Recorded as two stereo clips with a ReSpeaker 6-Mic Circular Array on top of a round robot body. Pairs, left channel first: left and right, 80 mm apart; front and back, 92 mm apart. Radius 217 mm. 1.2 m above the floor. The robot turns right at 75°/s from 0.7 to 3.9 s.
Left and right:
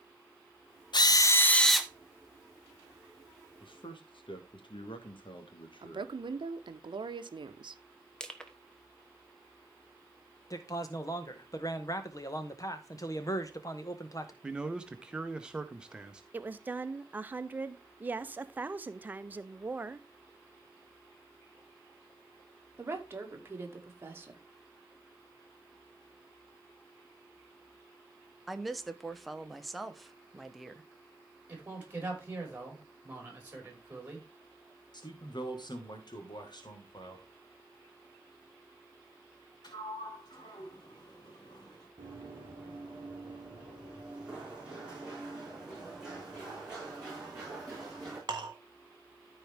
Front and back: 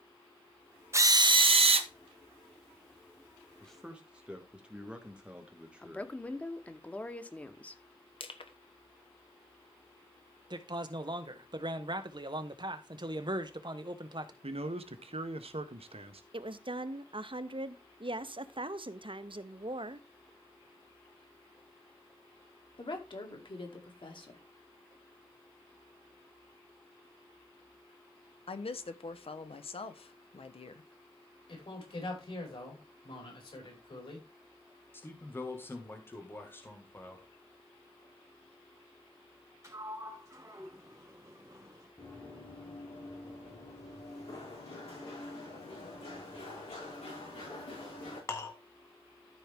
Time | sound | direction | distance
0.9 | a drill | 115° left | 0.8 m
3.6 | a man speaking | 75° left | 1.6 m
5.8 | a woman speaking | 75° right | 0.9 m
8.2 | crushing | 10° left | 1.2 m
10.5 | a man speaking | 140° left | 0.9 m
14.4 | a man speaking | 170° right | 0.8 m
16.3 | a woman speaking | 155° right | 0.8 m
22.8 | a woman speaking | 30° right | 2 m
28.5 | a woman speaking | straight ahead | 1.1 m
31.5 | a man speaking | 20° right | 5 m
34.9 | a man speaking | 65° left | 1.8 m
39.6 | a sliding door | 120° left | 4.5 m
42.0 | running footsteps | 50° right | 1.6 m
48.3 | a clink | 60° right | 1.7 m